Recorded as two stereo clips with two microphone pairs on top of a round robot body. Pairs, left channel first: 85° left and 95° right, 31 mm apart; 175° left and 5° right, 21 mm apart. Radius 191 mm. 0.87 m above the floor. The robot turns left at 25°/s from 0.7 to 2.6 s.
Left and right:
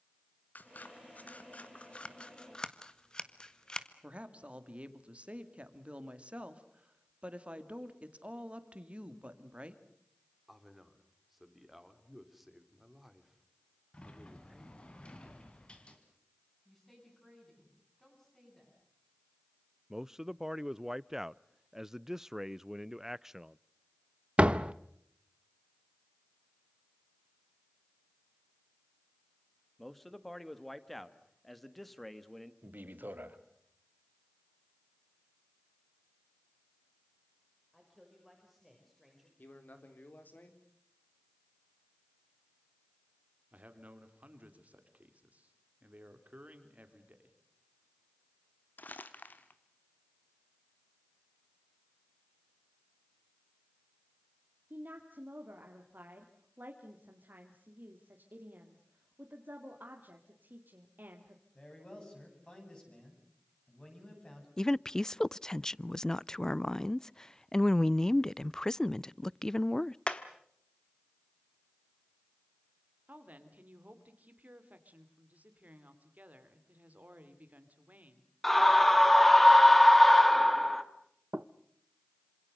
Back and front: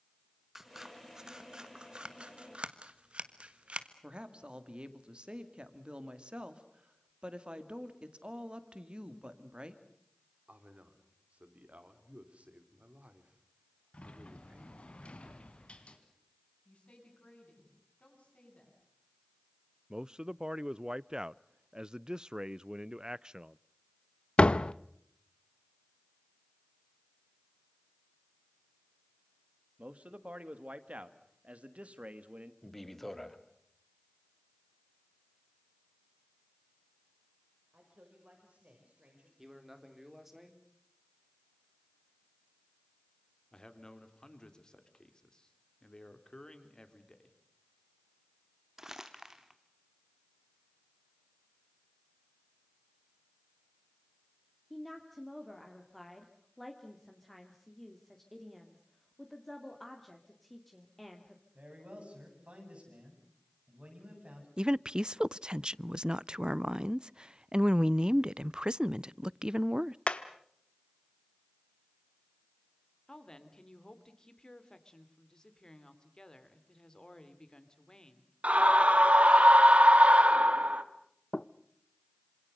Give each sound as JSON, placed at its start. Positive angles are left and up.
{"t": 0.6, "sound": "scissors", "azimuth_deg": 70, "distance_m": 1.8}
{"t": 4.0, "sound": "a woman speaking", "azimuth_deg": -45, "distance_m": 2.5}
{"t": 10.5, "sound": "a man speaking", "azimuth_deg": -10, "distance_m": 3.0}
{"t": 13.9, "sound": "a sliding door", "azimuth_deg": 145, "distance_m": 2.0}
{"t": 16.6, "sound": "a woman speaking", "azimuth_deg": 170, "distance_m": 9.5}
{"t": 19.9, "sound": "a man speaking", "azimuth_deg": -30, "distance_m": 0.6}
{"t": 24.4, "sound": "a door slam", "azimuth_deg": -150, "distance_m": 0.5}
{"t": 29.8, "sound": "a man speaking", "azimuth_deg": 0, "distance_m": 1.7}
{"t": 32.6, "sound": "a man speaking", "azimuth_deg": -105, "distance_m": 2.5}
{"t": 37.7, "sound": "a man speaking", "azimuth_deg": 0, "distance_m": 5.5}
{"t": 39.4, "sound": "a man speaking", "azimuth_deg": 70, "distance_m": 4.0}
{"t": 43.5, "sound": "a man speaking", "azimuth_deg": -135, "distance_m": 3.5}
{"t": 48.8, "sound": "crumpling", "azimuth_deg": 60, "distance_m": 0.8}
{"t": 54.7, "sound": "a woman speaking", "azimuth_deg": -105, "distance_m": 2.0}
{"t": 61.5, "sound": "a man speaking", "azimuth_deg": 25, "distance_m": 8.5}
{"t": 64.6, "sound": "a woman speaking", "azimuth_deg": 25, "distance_m": 0.5}
{"t": 70.1, "sound": "hammering", "azimuth_deg": 145, "distance_m": 1.0}
{"t": 73.1, "sound": "a woman speaking", "azimuth_deg": -130, "distance_m": 2.5}
{"t": 78.4, "sound": "a scream", "azimuth_deg": 5, "distance_m": 2.0}
{"t": 81.3, "sound": "knocking", "azimuth_deg": -130, "distance_m": 0.7}